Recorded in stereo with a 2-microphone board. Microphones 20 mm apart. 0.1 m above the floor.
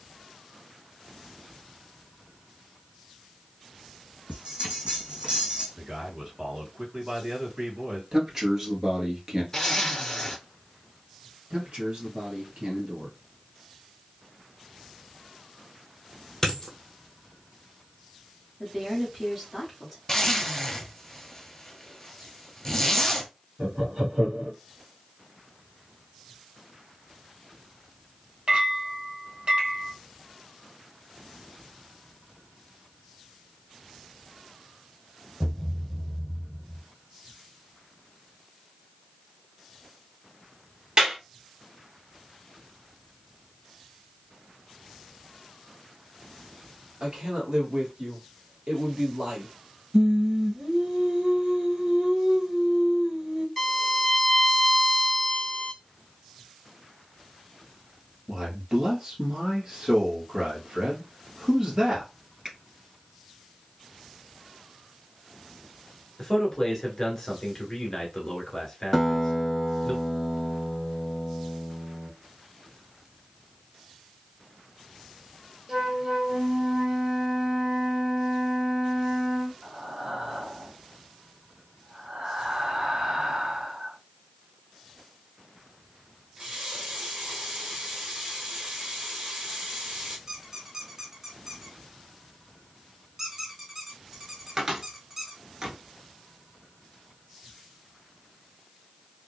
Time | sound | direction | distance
4.3 | a bell | 55° right (ahead or behind) | 1.9 m
5.8 | a man speaking | 35° right (ahead or behind) | 2 m
8.1 | a man speaking | 25° right (ahead or behind) | 1.5 m
9.5 | a zipper | 20° left (ahead or behind) | 1.8 m
11.5 | a man speaking | 45° right (ahead or behind) | 1.9 m
16.4 | a dropped coin | 20° left (ahead or behind) | 1.1 m
18.6 | a woman speaking | 5° right (ahead or behind) | 1.3 m
20.1 | a zipper | 20° left (ahead or behind) | 0.8 m
23.6 | laughter | 45° right (ahead or behind) | 1.9 m
28.5 | a clink | 55° right (ahead or behind) | 1.8 m
35.4 | a thud | 55° right (ahead or behind) | 1.6 m
41.0 | a clap | 35° right (ahead or behind) | 1.7 m
47.0 | a man speaking | 45° right (ahead or behind) | 1.8 m
49.9 | singing | 40° right (ahead or behind) | 0.9 m
53.6 | a violin | 10° left (ahead or behind) | 1.2 m
58.3 | a man speaking | 30° right (ahead or behind) | 1.7 m
62.5 | a finger snap | 40° right (ahead or behind) | 2 m
66.2 | a man speaking | 25° left (ahead or behind) | 1.1 m
68.9 | a guitar | 5° left (ahead or behind) | 0.6 m
75.7 | a flute | 25° right (ahead or behind) | 0.7 m
79.6 | breathing | 30° right (ahead or behind) | 0.5 m
86.4 | a running tap | 40° right (ahead or behind) | 1.7 m
90.3 | a squeak | 20° right (ahead or behind) | 1.0 m
94.6 | a cupboard door | 25° right (ahead or behind) | 0.7 m